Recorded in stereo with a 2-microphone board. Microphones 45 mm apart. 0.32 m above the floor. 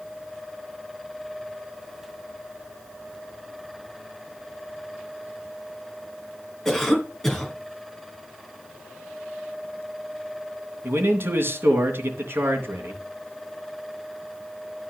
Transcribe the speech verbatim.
He went into his store to get the charge ready.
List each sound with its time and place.
6.7 s a cough: 5° left (ahead or behind), 3 m
10.8 s a man speaking: 60° right (ahead or behind), 2.5 m